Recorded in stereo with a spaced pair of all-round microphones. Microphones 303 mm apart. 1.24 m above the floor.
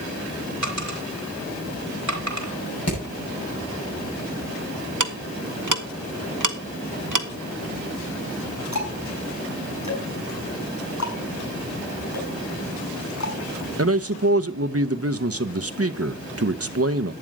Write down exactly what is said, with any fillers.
And I suppose it will be the business of the speaker to explain all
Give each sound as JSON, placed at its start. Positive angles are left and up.
{"t": 0.6, "sound": "a dropped coin", "side_deg": -65, "distance_m": 4.0}
{"t": 2.9, "sound": "hammering", "side_deg": 55, "distance_m": 8.0}
{"t": 5.0, "sound": "ticking", "side_deg": -80, "distance_m": 1.3}
{"t": 8.7, "sound": "ticking", "side_deg": 65, "distance_m": 5.5}
{"t": 13.8, "sound": "a man speaking", "side_deg": -50, "distance_m": 0.9}